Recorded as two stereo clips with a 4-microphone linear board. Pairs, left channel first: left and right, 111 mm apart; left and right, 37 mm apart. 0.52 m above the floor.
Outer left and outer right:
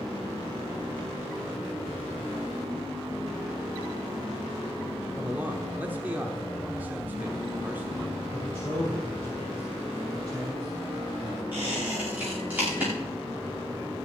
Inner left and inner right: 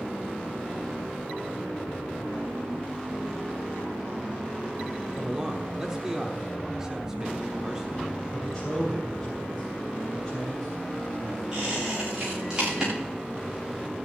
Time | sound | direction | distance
5.2 | a man speaking | 15° right (ahead or behind) | 1.2 m
8.3 | a man speaking | 10° left (ahead or behind) | 3.5 m
11.5 | a squeak | 20° right (ahead or behind) | 9 m